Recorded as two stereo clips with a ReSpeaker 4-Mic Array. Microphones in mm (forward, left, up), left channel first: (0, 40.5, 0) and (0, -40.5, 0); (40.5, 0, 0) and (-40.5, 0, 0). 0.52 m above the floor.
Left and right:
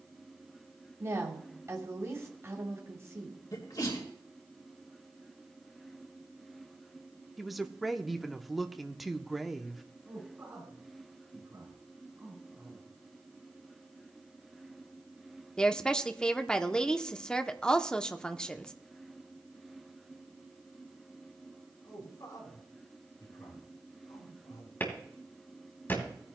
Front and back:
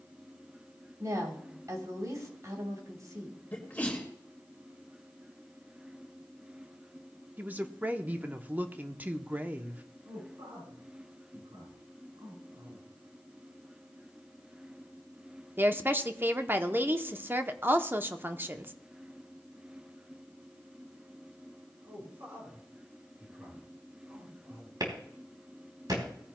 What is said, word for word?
Now, as the least atom of conceit. He was afraid even of looking too grave. Oh, Father, she cried. Oh, Father. They are especially favored by the ladies to serve at all social functions. Oh, Father, he cried. Oh, Father.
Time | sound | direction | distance
1.0 | a woman speaking | 140° right | 3 m
3.5 | a sneeze | 65° left | 1.9 m
7.4 | a woman speaking | 175° right | 0.7 m
10.1 | a man speaking | 155° right | 8 m
15.6 | a woman speaking | 160° left | 0.7 m
21.8 | a man speaking | 125° left | 4.5 m
24.8 | a clap | 150° left | 3 m